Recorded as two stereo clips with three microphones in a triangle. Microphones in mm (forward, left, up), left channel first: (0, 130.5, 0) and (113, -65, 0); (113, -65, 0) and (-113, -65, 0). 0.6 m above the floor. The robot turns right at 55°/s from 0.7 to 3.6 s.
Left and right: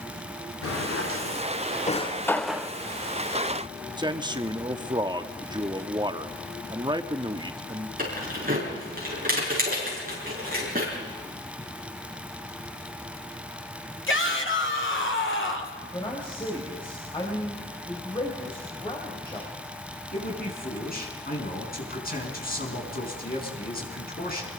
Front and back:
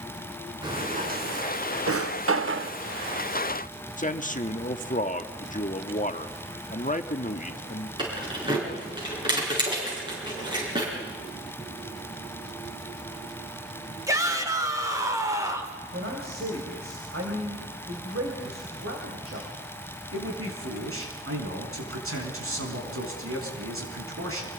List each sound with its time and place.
0.6 s a drawer: 110° left, 0.8 m; by 2.7 s 135° right, 0.8 m
4.0 s a man speaking: 5° right, 1.0 m
8.0 s keys jangling: 110° right, 7 m
14.1 s a shout: 105° left, 2.5 m
15.9 s a man speaking: 175° right, 3.5 m
20.1 s a man speaking: 170° left, 5.5 m